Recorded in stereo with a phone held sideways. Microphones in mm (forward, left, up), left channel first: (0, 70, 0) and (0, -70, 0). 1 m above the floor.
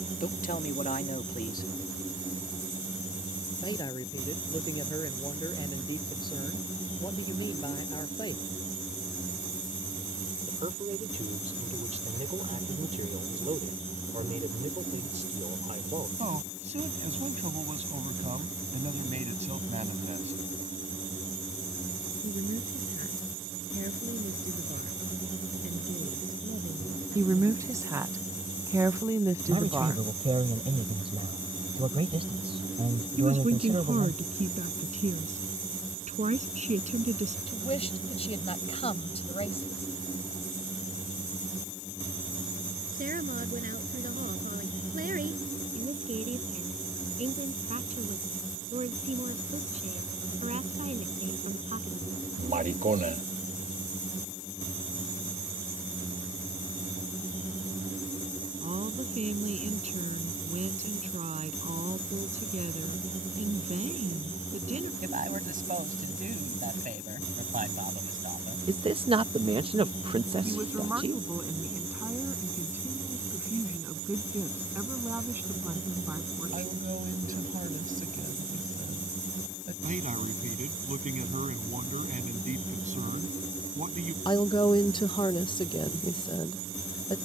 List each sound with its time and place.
0.2 s a woman speaking: 80° left
3.6 s a man speaking: 35° left (ahead or behind)
10.5 s a man speaking: 55° right (ahead or behind)
16.2 s a man speaking: 50° right (ahead or behind)
22.2 s a woman speaking: 75° right (ahead or behind)
27.1 s a woman speaking: 20° right (ahead or behind)
29.5 s a man speaking: 40° right (ahead or behind)
33.2 s a woman speaking: 55° right (ahead or behind)
37.5 s a woman speaking: 45° left (ahead or behind)
42.9 s a woman speaking: 80° right
45.8 s a woman speaking: 50° right (ahead or behind)
52.4 s a man speaking: 65° right (ahead or behind)
58.6 s a woman speaking: 55° right (ahead or behind)
65.0 s a man speaking: 75° right (ahead or behind)
68.7 s a man speaking: 40° right (ahead or behind)
70.4 s a woman speaking: 15° right (ahead or behind)
76.5 s a woman speaking: 75° right (ahead or behind)
79.8 s a man speaking: 60° right (ahead or behind)
84.2 s a woman speaking: 35° left (ahead or behind)